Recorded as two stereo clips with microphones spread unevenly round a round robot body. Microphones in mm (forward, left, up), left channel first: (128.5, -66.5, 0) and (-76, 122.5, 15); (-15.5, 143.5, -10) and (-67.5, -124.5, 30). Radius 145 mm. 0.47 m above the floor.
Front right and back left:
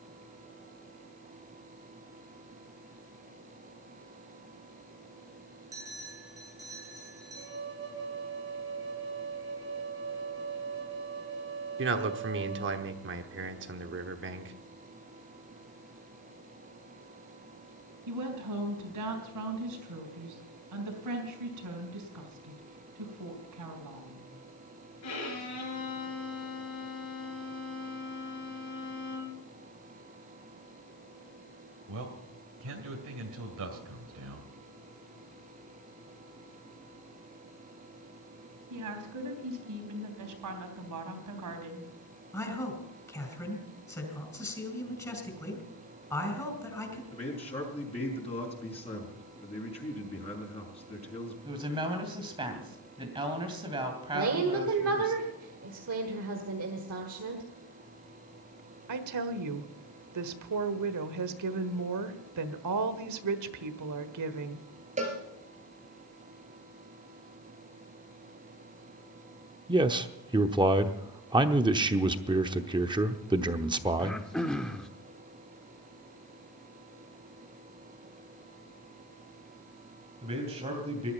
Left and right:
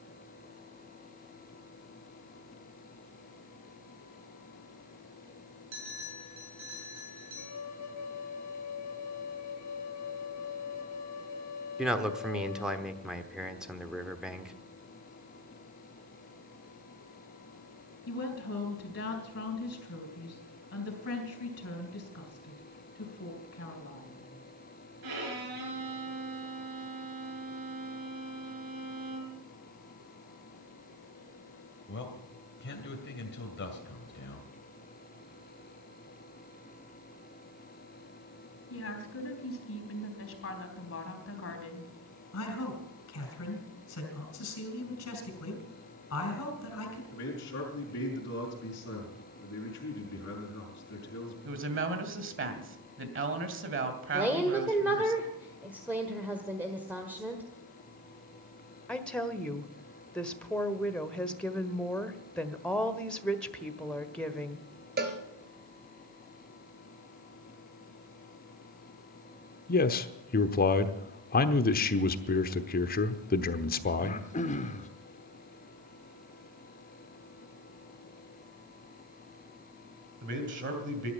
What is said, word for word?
Do not look for me until I make my appearance on the riverbank. He went home to dance round his trophies, and the French returned disgusted to Fort Caroline. Well, can't do a thing until dusk comes down. He has good of his keep in the fish pond at the bottom of the garden. I hope, Catherine, said Aunt Cecilia majestically, I hope that I can... The maid sharply bade the dogs be silent, and they retreated behind the house, their tails... There was a moment of suspense. Then Eleanor Savell proudly... Playing with him, mother? Exclaimed her husband in astonishment. I tell you, this poor widow has given more than all these rich people are giving. Yes, he replied. I knew that she was Bierstkircher, the German spy. The maid sharply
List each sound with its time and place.
5.7 s a bell: 145° right, 7.5 m
7.4 s a flute: 100° left, 3.5 m
11.8 s a man speaking: 160° left, 1.2 m
18.1 s a woman speaking: 130° left, 4 m
25.0 s a violin: 80° right, 7 m
31.9 s a man speaking: 125° left, 2.5 m
38.7 s a woman speaking: 120° left, 3.5 m
42.3 s a man speaking: 35° left, 4.5 m
47.1 s a man speaking: 25° left, 4.5 m
51.5 s a woman speaking: 150° right, 2.5 m
54.1 s a woman speaking: 170° left, 1.7 m
58.9 s a woman speaking: 160° left, 1.4 m
65.0 s a cowbell: 155° right, 2.5 m
69.7 s a man speaking: 65° left, 1.0 m
74.0 s throat clearing: 40° left, 0.9 m
80.2 s a man speaking: 150° right, 3 m